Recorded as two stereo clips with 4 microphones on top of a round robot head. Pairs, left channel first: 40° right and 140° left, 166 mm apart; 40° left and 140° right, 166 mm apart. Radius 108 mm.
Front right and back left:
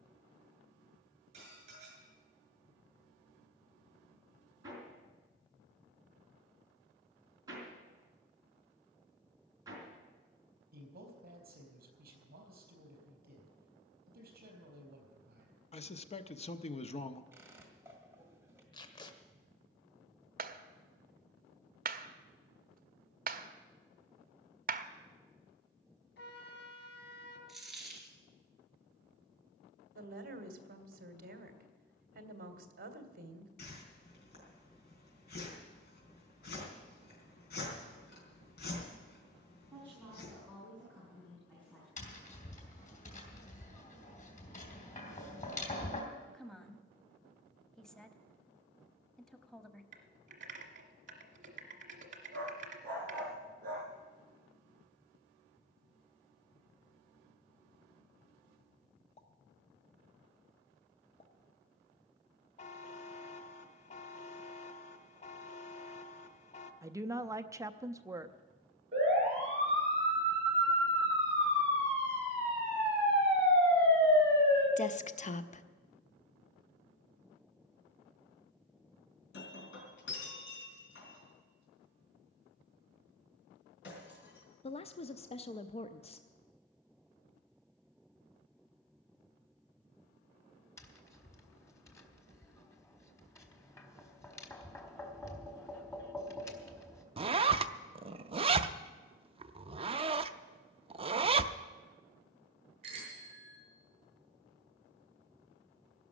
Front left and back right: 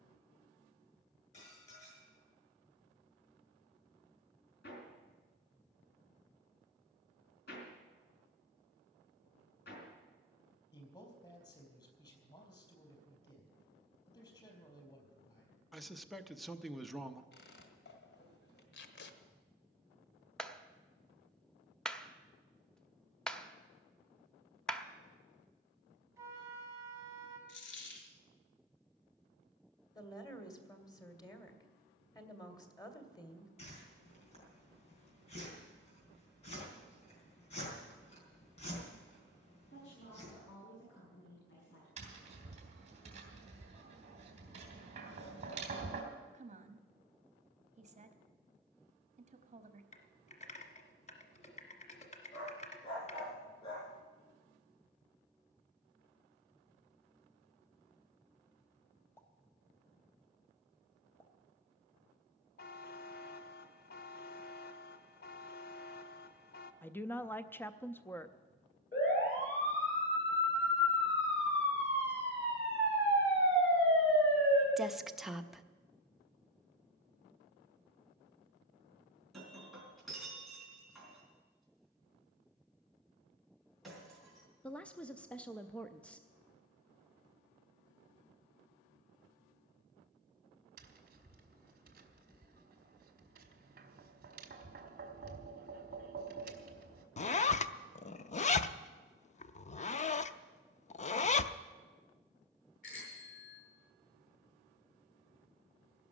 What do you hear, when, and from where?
1.3 s dishes clattering: 85° left, 7.5 m
4.6 s hammering: 70° left, 4 m
10.7 s a man speaking: 105° left, 4.5 m
15.7 s a man speaking: 50° right, 0.9 m
17.3 s a squeak: 60° left, 2.0 m
18.7 s tape being pulled: 25° left, 1.0 m
20.4 s a clap: 125° left, 1.0 m
26.2 s a flute: 65° right, 1.9 m
27.5 s a dropped coin: 50° left, 2 m
29.9 s a woman speaking: 110° left, 1.8 m
33.6 s a whoosh: 15° right, 4.5 m
39.7 s a woman speaking: 55° left, 6 m
42.0 s tapping: 90° right, 3.5 m
46.3 s a woman speaking: 125° right, 1.3 m
49.9 s typing on a keyboard: 90° left, 1.4 m
52.3 s a dog barking: 95° left, 7 m
59.2 s a pop: 25° right, 1.5 m
62.6 s a buzzer: 10° left, 0.8 m
66.8 s a woman speaking: 100° left, 0.7 m
68.9 s a siren: 85° left, 8 m; by 74.7 s 25° left, 4 m
74.8 s a woman speaking: 50° right, 0.8 m
79.3 s breaking glass: 50° right, 3.5 m
84.6 s a woman speaking: 35° right, 0.7 m
90.8 s tapping: 115° right, 1.5 m
97.2 s a zipper: 85° left, 0.6 m
102.8 s a bicycle bell: 80° left, 6.5 m